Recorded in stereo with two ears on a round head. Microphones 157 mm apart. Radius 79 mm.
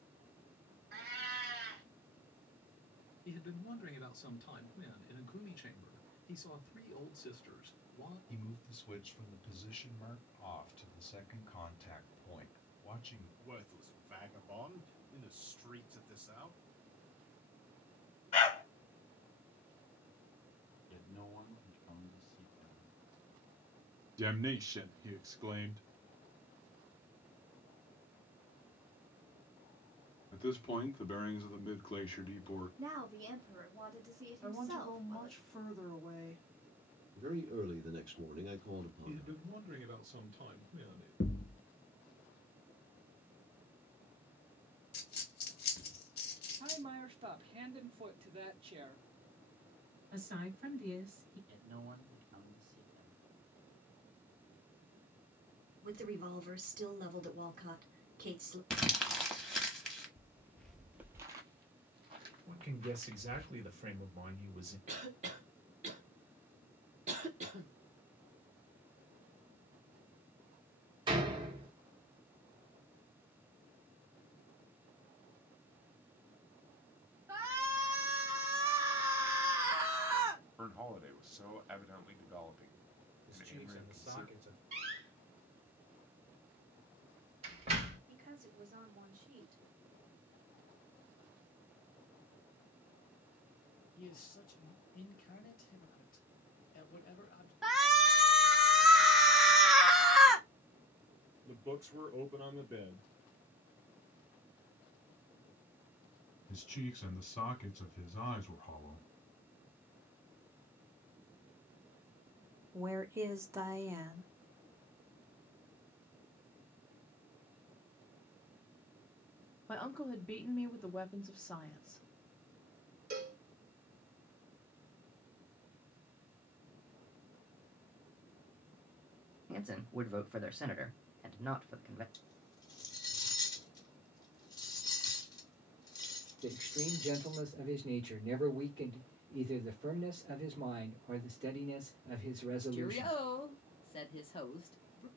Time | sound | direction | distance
0.9 | a cat meowing | 60° right (ahead or behind) | 1.5 m
3.2 | a man speaking | 50° left (ahead or behind) | 1.1 m
8.3 | a man speaking | 30° left (ahead or behind) | 1.3 m
13.4 | a man speaking | 5° right (ahead or behind) | 1.0 m
18.3 | a dog barking | 35° left (ahead or behind) | 1.0 m
20.9 | a man speaking | 35° left (ahead or behind) | 1.5 m
24.2 | a man speaking | 20° right (ahead or behind) | 0.6 m
30.3 | a man speaking | 30° left (ahead or behind) | 1.0 m
32.8 | a woman speaking | 20° right (ahead or behind) | 1.3 m
34.4 | a woman speaking | 5° left (ahead or behind) | 1.3 m
37.1 | a man speaking | 25° right (ahead or behind) | 1.6 m
39.0 | a man speaking | 40° right (ahead or behind) | 0.9 m
41.2 | a thud | 55° left (ahead or behind) | 0.9 m
44.9 | a dropped coin | 55° left (ahead or behind) | 1.0 m
46.6 | a man speaking | 30° right (ahead or behind) | 0.7 m
50.1 | a woman speaking | 50° right (ahead or behind) | 1.8 m
51.5 | a man speaking | 45° right (ahead or behind) | 1.7 m
55.8 | a woman speaking | 50° right (ahead or behind) | 1.9 m
58.7 | crumpling | 5° left (ahead or behind) | 1.0 m
60.2 | footsteps | 25° left (ahead or behind) | 0.5 m
62.5 | a man speaking | 35° right (ahead or behind) | 1.7 m
64.9 | a cough | 40° right (ahead or behind) | 1.4 m
71.1 | a door slam | 25° right (ahead or behind) | 1.0 m
77.3 | a shout | 15° right (ahead or behind) | 0.7 m
80.6 | a man speaking | centre (ahead or behind) | 0.9 m
83.3 | a man speaking | 35° right (ahead or behind) | 1.8 m
84.7 | a door slam | 35° right (ahead or behind) | 1.2 m
88.1 | a woman speaking | 45° right (ahead or behind) | 1.7 m
94.0 | a man speaking | 55° left (ahead or behind) | 1.2 m
97.6 | a shout | centre (ahead or behind) | 0.7 m
101.5 | a man speaking | 15° right (ahead or behind) | 1.5 m
106.5 | a man speaking | 40° left (ahead or behind) | 1.8 m
112.7 | a woman speaking | 15° right (ahead or behind) | 0.7 m
119.7 | a woman speaking | 10° left (ahead or behind) | 0.7 m
123.1 | a cowbell | 45° right (ahead or behind) | 1.4 m
129.5 | a man speaking | 5° right (ahead or behind) | 0.9 m
132.1 | cutlery clinking | 25° left (ahead or behind) | 0.6 m
136.4 | a man speaking | 25° right (ahead or behind) | 1.8 m
142.7 | a woman speaking | 30° left (ahead or behind) | 0.8 m